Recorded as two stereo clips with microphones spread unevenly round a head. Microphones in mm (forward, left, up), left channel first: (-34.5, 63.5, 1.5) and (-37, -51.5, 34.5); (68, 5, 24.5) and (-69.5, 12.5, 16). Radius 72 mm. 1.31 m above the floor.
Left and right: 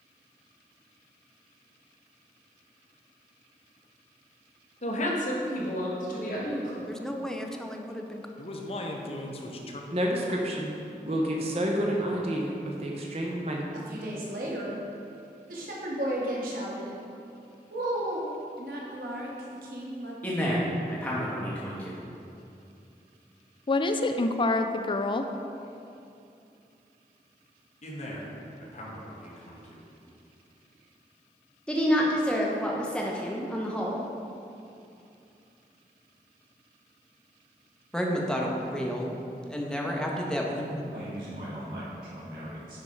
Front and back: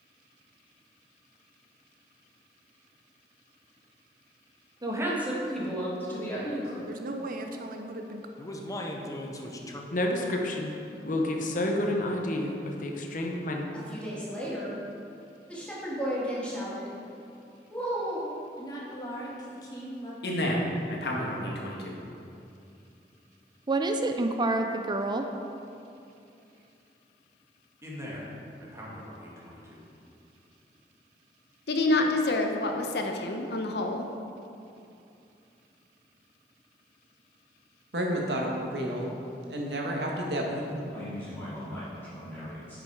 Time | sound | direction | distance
4.8 | a woman speaking | 115° left | 1.6 m
6.9 | a woman speaking | 170° left | 0.9 m
8.4 | a man speaking | 65° left | 1.1 m
9.9 | a woman speaking | 35° right | 1.0 m
13.7 | a woman speaking | 85° right | 2 m
18.6 | a woman speaking | 70° right | 1.8 m
20.2 | a man speaking | 10° left | 1.7 m
23.7 | a woman speaking | 120° left | 0.5 m
27.8 | a man speaking | 105° left | 2 m
31.7 | a woman speaking | 5° left | 0.9 m
37.9 | a woman speaking | 175° left | 1.4 m
40.9 | a man speaking | 80° right | 3 m